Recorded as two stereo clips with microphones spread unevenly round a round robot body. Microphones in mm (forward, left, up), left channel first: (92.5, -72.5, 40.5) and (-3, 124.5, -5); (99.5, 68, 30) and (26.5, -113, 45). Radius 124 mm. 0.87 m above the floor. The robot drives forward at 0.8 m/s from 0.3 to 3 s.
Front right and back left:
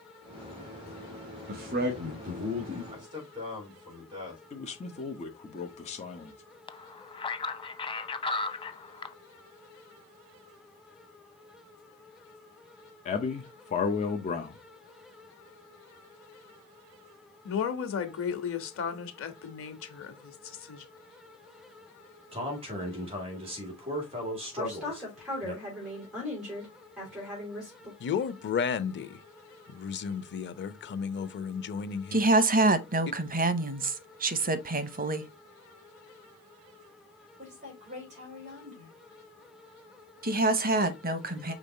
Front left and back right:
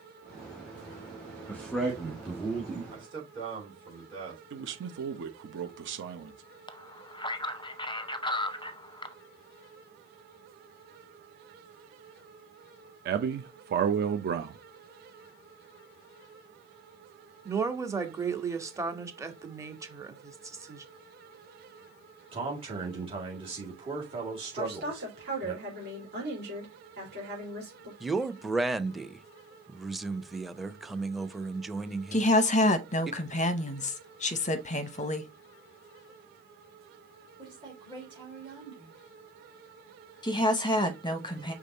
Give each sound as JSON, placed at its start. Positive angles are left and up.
{"t": 1.5, "sound": "a man speaking", "azimuth_deg": 145, "distance_m": 0.8}
{"t": 2.9, "sound": "a man speaking", "azimuth_deg": -175, "distance_m": 3.5}
{"t": 4.5, "sound": "a man speaking", "azimuth_deg": -130, "distance_m": 0.9}
{"t": 6.7, "sound": "a man speaking", "azimuth_deg": 10, "distance_m": 0.8}
{"t": 13.1, "sound": "a man speaking", "azimuth_deg": -130, "distance_m": 0.6}
{"t": 17.4, "sound": "a woman speaking", "azimuth_deg": -35, "distance_m": 1.3}
{"t": 22.3, "sound": "a man speaking", "azimuth_deg": 180, "distance_m": 1.9}
{"t": 24.6, "sound": "a woman speaking", "azimuth_deg": -160, "distance_m": 3.5}
{"t": 28.0, "sound": "a man speaking", "azimuth_deg": -20, "distance_m": 0.7}
{"t": 32.1, "sound": "a woman speaking", "azimuth_deg": 100, "distance_m": 0.6}
{"t": 37.4, "sound": "a woman speaking", "azimuth_deg": 175, "distance_m": 2.5}
{"t": 40.2, "sound": "a woman speaking", "azimuth_deg": 125, "distance_m": 0.8}